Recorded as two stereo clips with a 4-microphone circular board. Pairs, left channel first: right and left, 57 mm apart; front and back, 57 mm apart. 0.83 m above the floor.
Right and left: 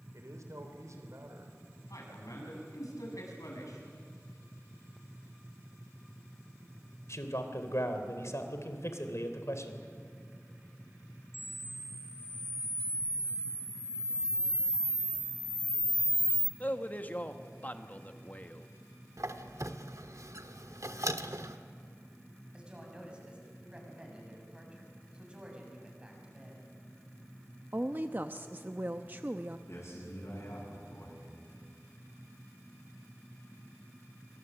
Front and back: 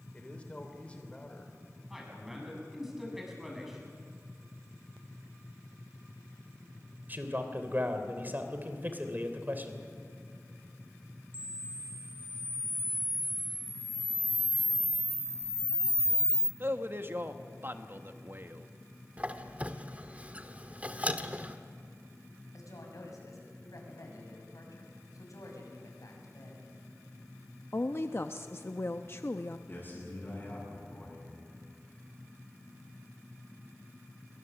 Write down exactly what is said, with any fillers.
It is no easy matter. I demand an instant explanation. Shu dropped to the ground, and he sat looking fixedly at the questioner. Oh, it is your bundle that wails. As John notices, he recommended their departure, so George had went back to bed. Only thus is the will truly up. Yes, indeed I have.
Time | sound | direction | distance
0.1 | a man speaking | 70° left | 3.5 m
1.9 | a man speaking | 95° right | 8 m
7.1 | a man speaking | 120° right | 3 m
11.3 | a camera shutter | 55° right | 2.5 m
16.6 | a man speaking | 145° right | 1.5 m
19.2 | a squeak | 115° left | 1.2 m
22.5 | a woman speaking | 20° left | 6.5 m
27.7 | a woman speaking | 40° left | 0.8 m
29.7 | a man speaking | 55° right | 9.5 m